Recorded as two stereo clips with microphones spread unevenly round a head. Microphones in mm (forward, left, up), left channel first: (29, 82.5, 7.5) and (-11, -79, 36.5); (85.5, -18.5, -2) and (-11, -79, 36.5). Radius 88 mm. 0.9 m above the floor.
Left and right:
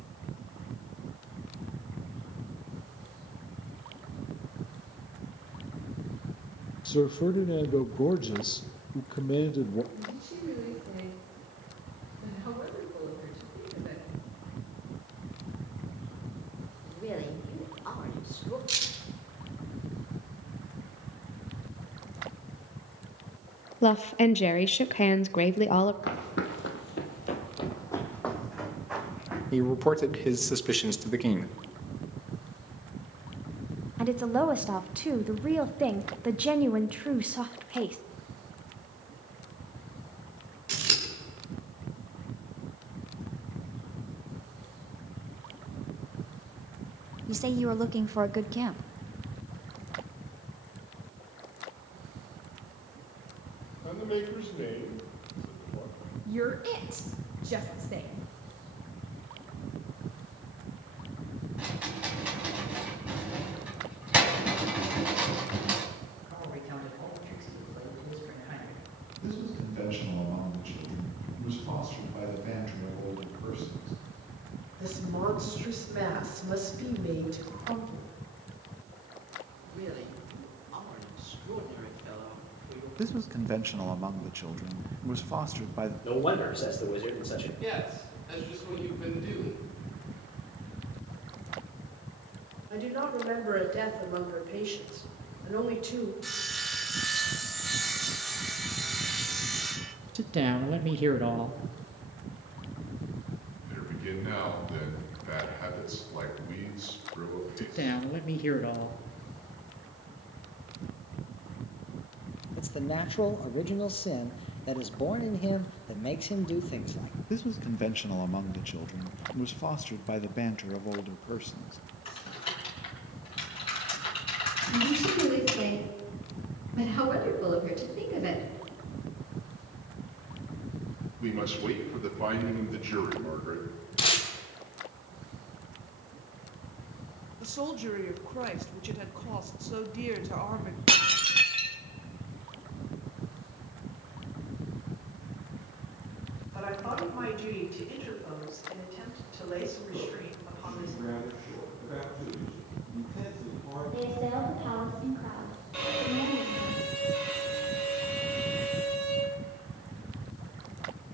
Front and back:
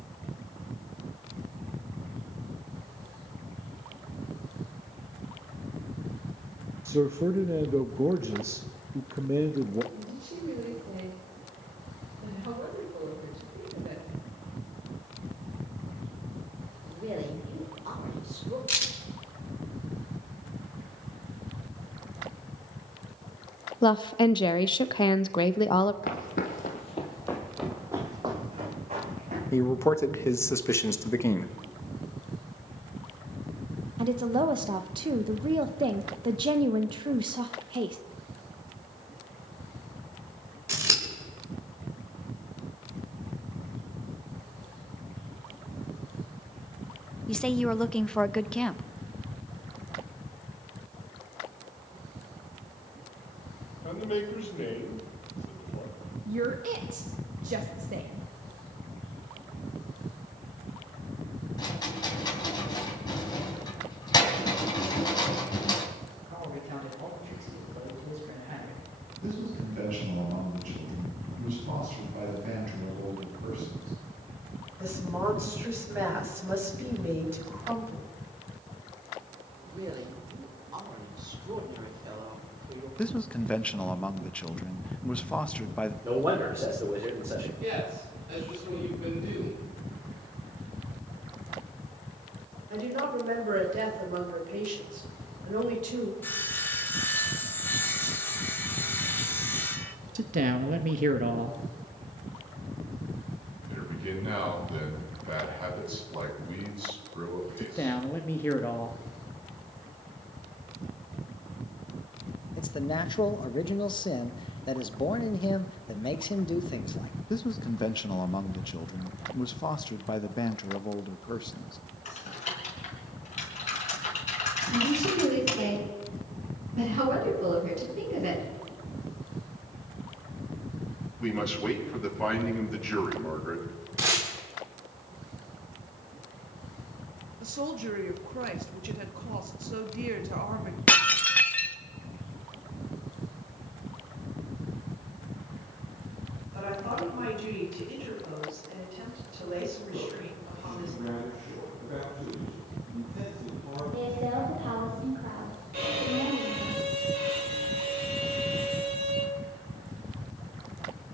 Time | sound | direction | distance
6.8 | a man speaking | 130° left | 0.6 m
9.9 | a woman speaking | 135° right | 3 m
16.8 | a woman speaking | 155° left | 3 m
18.7 | a crack | 45° right | 5.5 m
23.8 | a woman speaking | 45° left | 0.6 m
26.0 | footsteps | 50° left | 1.7 m
29.5 | a man speaking | 5° right | 1.1 m
34.0 | a woman speaking | 165° left | 0.9 m
40.7 | scissors | 80° right | 4 m
47.3 | a woman speaking | 30° right | 0.7 m
53.8 | a man speaking | 20° left | 5 m
56.2 | a woman speaking | 145° right | 1.1 m
61.6 | a rattle | 25° right | 3.5 m
66.3 | a man speaking | 145° right | 8 m
69.2 | a man speaking | 155° right | 9 m
74.8 | a woman speaking | 75° right | 6.5 m
79.6 | a woman speaking | 90° right | 4 m
83.0 | a man speaking | 25° right | 1.0 m
86.0 | a man speaking | 135° left | 3 m
87.6 | a man speaking | 165° left | 7.5 m
92.7 | a woman speaking | 145° right | 4.5 m
96.2 | sawing | straight ahead | 1.1 m
100.2 | a man speaking | 160° right | 1.2 m
103.7 | a man speaking | 110° right | 7.5 m
107.6 | a man speaking | 100° left | 1.3 m
112.6 | a man speaking | 35° left | 0.7 m
117.3 | a man speaking | 55° left | 0.6 m
122.0 | typing on a keyboard | 20° left | 4.5 m
124.7 | a woman speaking | 140° right | 9 m
131.2 | a man speaking | 50° right | 6.5 m
134.0 | tape being pulled | 135° left | 2.0 m
137.4 | a woman speaking | 155° right | 1.4 m
140.9 | dishes clattering | 45° right | 1.0 m
146.5 | a woman speaking | straight behind | 7 m
149.9 | a man speaking | 175° right | 10 m
153.9 | a woman speaking | 155° right | 3.5 m
155.7 | a violin | 170° left | 8 m